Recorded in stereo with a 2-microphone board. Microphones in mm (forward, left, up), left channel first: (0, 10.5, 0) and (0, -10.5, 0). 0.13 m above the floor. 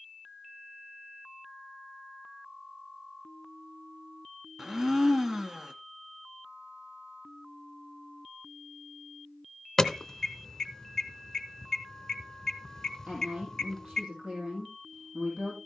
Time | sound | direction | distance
4.6 | a blender | 25° right (ahead or behind) | 0.8 m
9.8 | an alarm | 20° left (ahead or behind) | 0.7 m
13.1 | a woman speaking | 65° right (ahead or behind) | 4.5 m